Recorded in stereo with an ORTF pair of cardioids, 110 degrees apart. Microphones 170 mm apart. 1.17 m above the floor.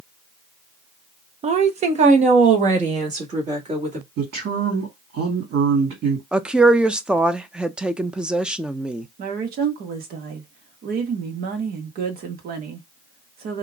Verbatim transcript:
I think I know already, answered Rebecca with a... The term unearned... In- a curious thought had taken possession of me. My rich uncle has died, leaving me money and goods in plenty, so that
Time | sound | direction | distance
1.4 | a woman speaking | 40° right | 0.7 m
4.2 | a man speaking | 65° right | 2 m
6.3 | a woman speaking | 5° right | 0.6 m
9.2 | a woman speaking | 65° right | 1.5 m